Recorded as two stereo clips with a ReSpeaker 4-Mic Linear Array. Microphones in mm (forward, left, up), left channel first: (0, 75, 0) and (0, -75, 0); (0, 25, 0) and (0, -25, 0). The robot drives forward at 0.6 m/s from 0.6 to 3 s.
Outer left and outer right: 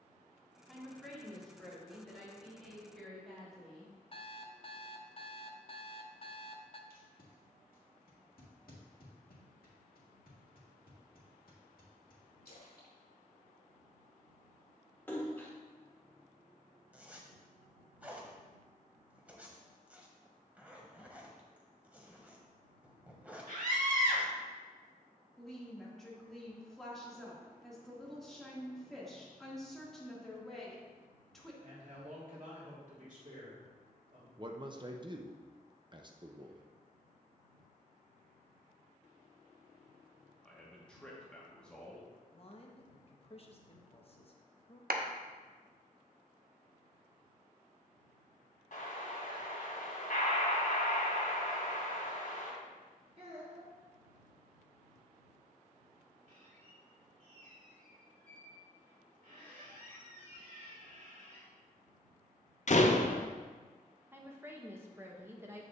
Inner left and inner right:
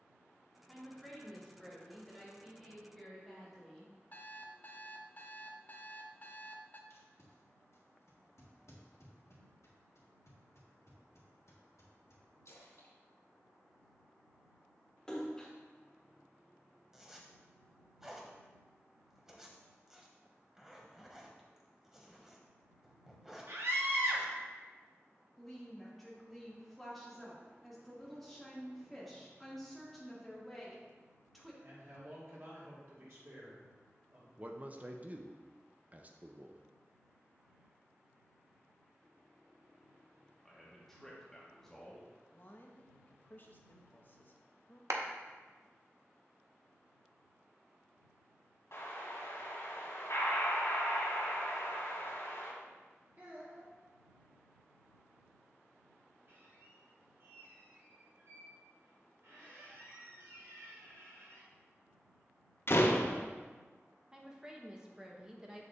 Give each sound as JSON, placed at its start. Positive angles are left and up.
{"t": 0.7, "sound": "a woman speaking", "side_deg": 0, "distance_m": 1.9}
{"t": 4.1, "sound": "an alarm clock", "side_deg": 40, "distance_m": 0.5}
{"t": 6.9, "sound": "tape being pulled", "side_deg": 80, "distance_m": 1.7}
{"t": 12.4, "sound": "a splash", "side_deg": 85, "distance_m": 2.5}
{"t": 15.1, "sound": "a splash", "side_deg": 10, "distance_m": 1.4}
{"t": 16.9, "sound": "a zipper", "side_deg": -10, "distance_m": 1.0}
{"t": 23.5, "sound": "a scream", "side_deg": -65, "distance_m": 1.7}
{"t": 25.4, "sound": "a woman speaking", "side_deg": 0, "distance_m": 2.0}
{"t": 31.6, "sound": "a man speaking", "side_deg": -60, "distance_m": 3.0}
{"t": 34.4, "sound": "a man speaking", "side_deg": -30, "distance_m": 0.6}
{"t": 40.5, "sound": "a man speaking", "side_deg": 5, "distance_m": 1.4}
{"t": 42.3, "sound": "a man speaking", "side_deg": 40, "distance_m": 0.9}
{"t": 44.9, "sound": "a clap", "side_deg": -80, "distance_m": 0.6}
{"t": 48.7, "sound": "an explosion", "side_deg": 65, "distance_m": 1.7}
{"t": 53.2, "sound": "a child speaking", "side_deg": -45, "distance_m": 2.5}
{"t": 56.3, "sound": "a squeak", "side_deg": -60, "distance_m": 3.0}
{"t": 62.7, "sound": "a door slam", "side_deg": 55, "distance_m": 0.5}
{"t": 64.1, "sound": "a woman speaking", "side_deg": -15, "distance_m": 0.9}